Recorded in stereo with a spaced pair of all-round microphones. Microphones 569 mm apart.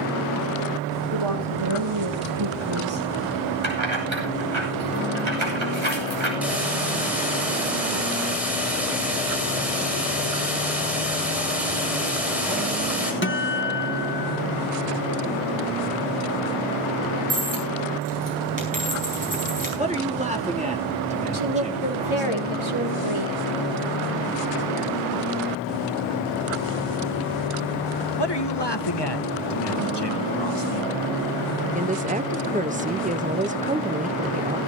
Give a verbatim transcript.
What are you laughing at? To look at the fairy picture of me. What are you laughing at? In this act of courtesy, he is always accompanied with the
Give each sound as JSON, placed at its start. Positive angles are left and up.
{"t": 1.1, "sound": "a woman speaking", "side_deg": -60, "distance_m": 4.5}
{"t": 3.6, "sound": "keys jangling", "side_deg": -60, "distance_m": 6.5}
{"t": 6.4, "sound": "a hiss", "side_deg": -5, "distance_m": 8.0}
{"t": 13.2, "sound": "a guitar", "side_deg": 20, "distance_m": 1.4}
{"t": 17.3, "sound": "a dropped coin", "side_deg": -35, "distance_m": 10.0}
{"t": 19.8, "sound": "a man speaking", "side_deg": -15, "distance_m": 3.0}
{"t": 21.3, "sound": "a woman speaking", "side_deg": -60, "distance_m": 4.0}
{"t": 28.2, "sound": "a man speaking", "side_deg": 50, "distance_m": 1.3}
{"t": 31.8, "sound": "a woman speaking", "side_deg": -15, "distance_m": 1.0}